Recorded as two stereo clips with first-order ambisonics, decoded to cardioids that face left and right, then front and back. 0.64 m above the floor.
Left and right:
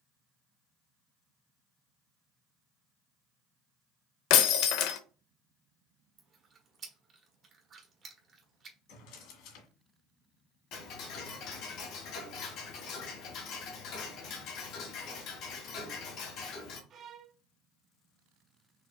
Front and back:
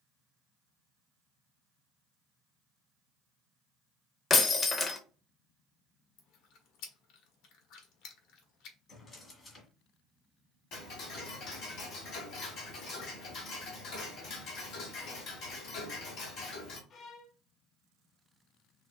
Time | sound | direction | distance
4.3 | breaking glass | 70° left | 0.7 m
6.2 | chewing | 30° right | 1.2 m
8.9 | a drawer | 70° left | 1.7 m
10.7 | ticking | 50° left | 2 m
16.9 | a violin | 50° right | 0.6 m